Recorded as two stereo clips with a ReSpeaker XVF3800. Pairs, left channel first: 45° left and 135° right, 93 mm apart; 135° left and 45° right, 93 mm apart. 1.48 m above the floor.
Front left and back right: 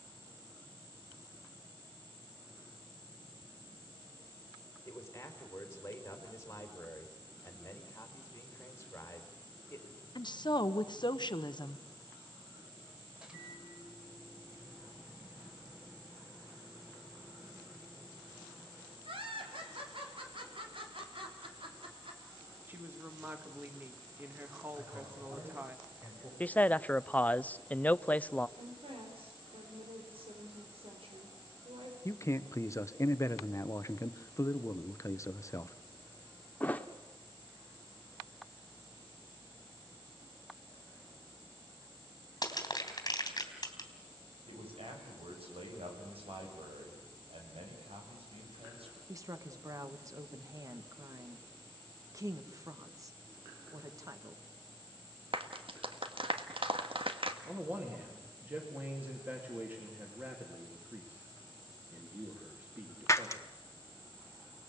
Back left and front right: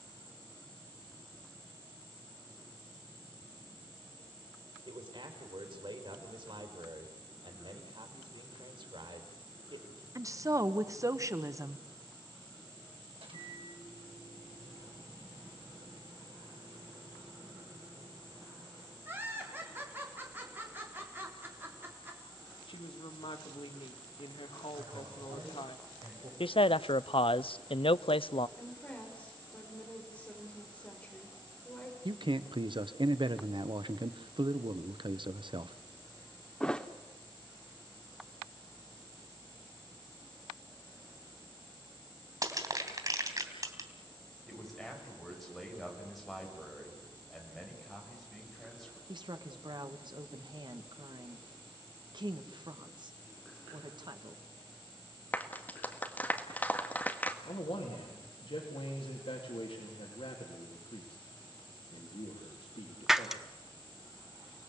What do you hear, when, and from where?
4.8 s a man speaking: 15° right, 4 m
10.2 s a woman speaking: 10° left, 1.1 m
13.2 s a microwave: 55° right, 5.5 m
19.1 s laughter: 110° right, 4 m
22.7 s a woman speaking: 155° left, 1.9 m
24.8 s a man speaking: 70° right, 7 m
26.4 s a man speaking: 120° left, 0.5 m
28.6 s a woman speaking: 150° right, 5 m
32.0 s a man speaking: 15° right, 0.9 m
36.6 s a thud: 75° left, 1.1 m
42.4 s crushing: straight ahead, 3 m
44.5 s a man speaking: 135° right, 6.5 m
49.1 s a woman speaking: 80° right, 1.9 m
55.3 s a clap: 150° right, 1.6 m
57.5 s a man speaking: 155° left, 3 m
63.1 s breaking glass: 35° left, 1.0 m